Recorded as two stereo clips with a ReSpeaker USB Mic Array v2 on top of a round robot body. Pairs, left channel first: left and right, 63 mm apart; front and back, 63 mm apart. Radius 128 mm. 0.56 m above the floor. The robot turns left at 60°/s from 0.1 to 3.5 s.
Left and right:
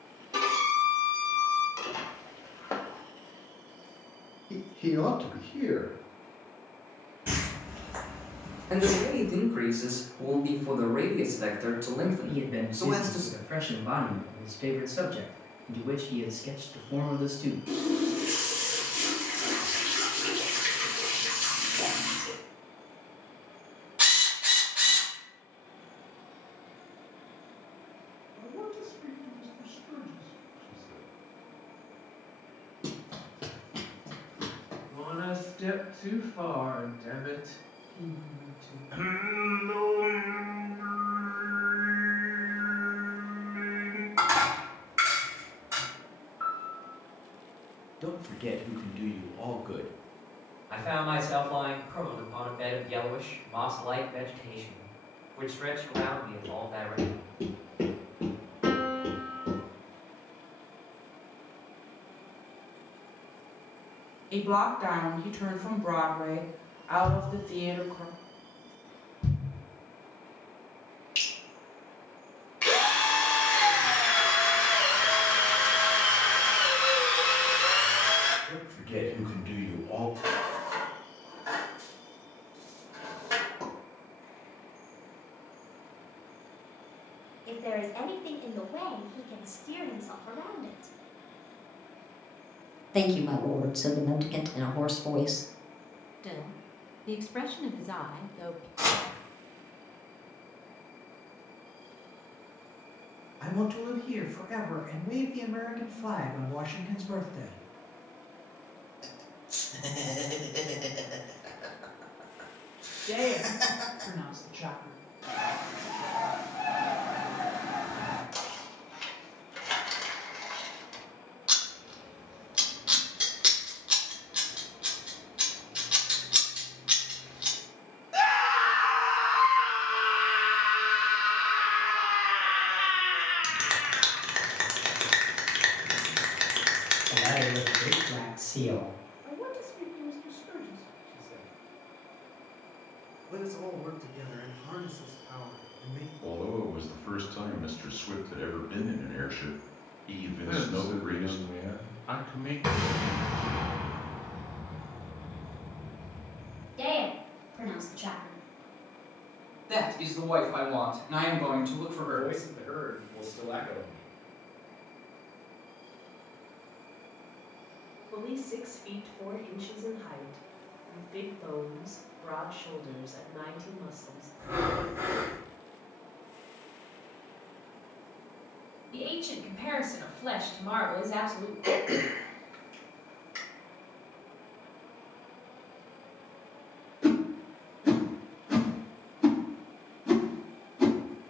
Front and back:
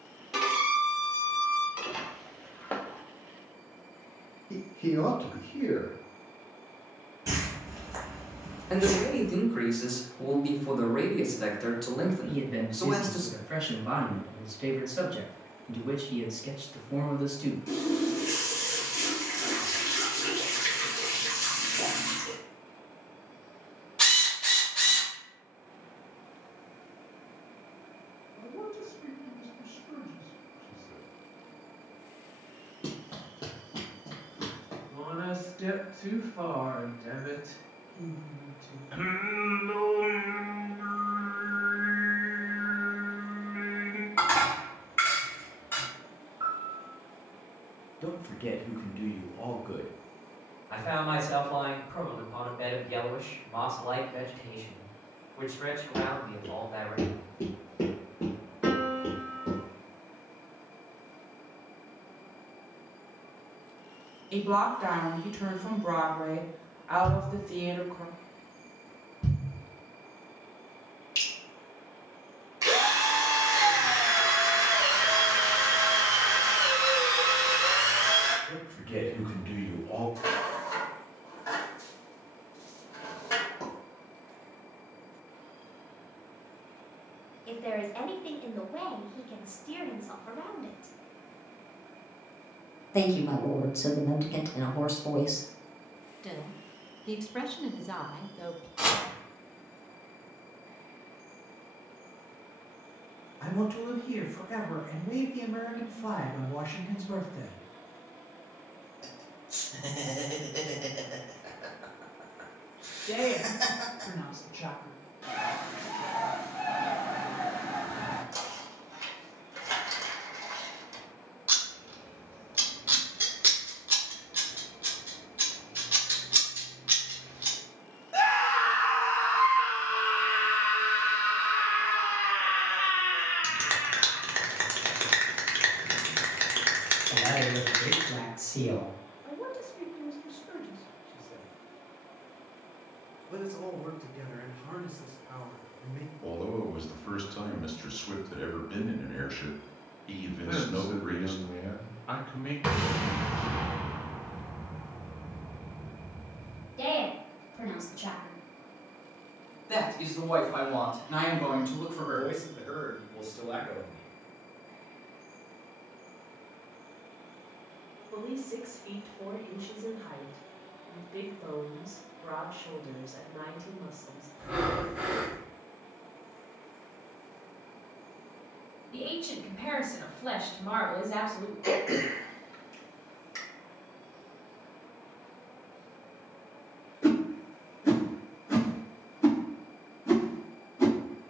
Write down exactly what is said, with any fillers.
He, he ought to be here. And the rate increases will be for the radius vector to lengthen, He had been so as busy to with a fresh embodiment of his favorite subject, into which he had sketched the form of the student. I want to speak to Mister Sturgis, she said. Gone a step too far, damn it. He needed to. Don't forget who can do you all good. I found myself lying prone upon a bed of yellowish, moss-like vegetation, which stretched around me in all directions. A block down, he turned from Broadway, out of the theater crowd. Don't forget who can do you all. If there is anything in the way, he can steer himself around it. Thank you, my lord, said the mendicant in a hoarse voice. Still, the expression of his eye, though... I want to live here forever and wave the American flag on Washington's birthday. There, pronounced the chopper. The letter was a big black seal. I want to speak to Mister Sturgis, she said. Let us all work together and harness this power and make... Although it was the first time Mister Swift had ever been in an airship, he evinced no greatest... young man, I command... There, pronounced the chopper. That is the wife I want, and I am going to look for her. The voice of the herd will still echo in me. Fully six feet four inches in height, with big bones, broad shoulders, and ninety muscles. The ancient comparison of flesh to marble is absolutely...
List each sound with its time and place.
0.3 s a violin: 95° right, 1.0 m; by 1.7 s 175° right, 1.0 m
1.8 s dishes clattering: 115° left, 0.6 m; by 3.0 s 40° left, 0.6 m
4.5 s a man speaking: 20° left, 0.9 m
7.3 s a whoosh: 145° right, 0.6 m
8.7 s a man speaking: 80° right, 1.1 m
12.3 s a man speaking: 105° right, 1.7 m
17.7 s a running tap: 30° right, 1.6 m
24.0 s a drill: 55° right, 1.2 m
28.4 s a man speaking: 20° right, 1.8 m
32.8 s running footsteps: 70° right, 0.8 m; by 34.8 s 45° left, 1.3 m
34.9 s a woman speaking: 145° left, 1.4 m
38.9 s singing: 115° right, 0.6 m
44.2 s dishes clattering: 50° right, 1.1 m
46.4 s a piano: 170° left, 0.6 m
48.0 s a man speaking: 5° left, 0.6 m
50.7 s a man speaking: 20° right, 1.6 m
55.9 s running footsteps: 70° right, 1.3 m; by 59.6 s 85° left, 1.0 m
58.6 s a piano: 115° right, 1.6 m
64.3 s a woman speaking: 115° left, 1.2 m
67.0 s a thud: 85° left, 0.7 m
71.2 s dripping: 35° left, 1.2 m
72.6 s a drill: 155° left, 0.8 m
78.5 s a man speaking: 55° left, 1.6 m
80.2 s a rattle: 45° right, 1.2 m
83.6 s a pop: 10° right, 0.9 m
87.5 s a woman speaking: 65° left, 0.8 m
92.9 s a woman speaking: 5° left, 0.8 m
96.2 s a woman speaking: 65° left, 0.6 m
98.8 s chopping: 105° right, 1.5 m
103.4 s a man speaking: 10° left, 1.0 m
109.0 s laughter: 140° left, 1.2 m
113.1 s a woman speaking: 30° right, 0.9 m
115.2 s a bird: 60° left, 1.2 m
118.3 s knocking: 170° left, 0.8 m
121.5 s scissors: 155° right, 0.8 m
128.1 s a scream: 10° left, 1.2 m
133.4 s a finger snap: 155° right, 0.7 m
137.1 s a man speaking: 25° left, 1.6 m
139.2 s a man speaking: 60° left, 1.0 m
143.3 s a man speaking: 125° right, 0.8 m
146.2 s a man speaking: 70° left, 0.9 m
150.4 s a man speaking: 50° left, 0.7 m
152.6 s an explosion: 100° right, 1.3 m
156.8 s a woman speaking: 25° right, 1.7 m
159.7 s a man speaking: 35° right, 1.5 m
162.1 s a man speaking: 90° left, 0.9 m
168.1 s a woman speaking: straight behind, 1.0 m
174.4 s breathing: 115° right, 0.7 m
178.9 s a woman speaking: 55° left, 1.6 m
181.6 s throat clearing: 35° right, 1.3 m
187.0 s a whoosh: 5° left, 1.6 m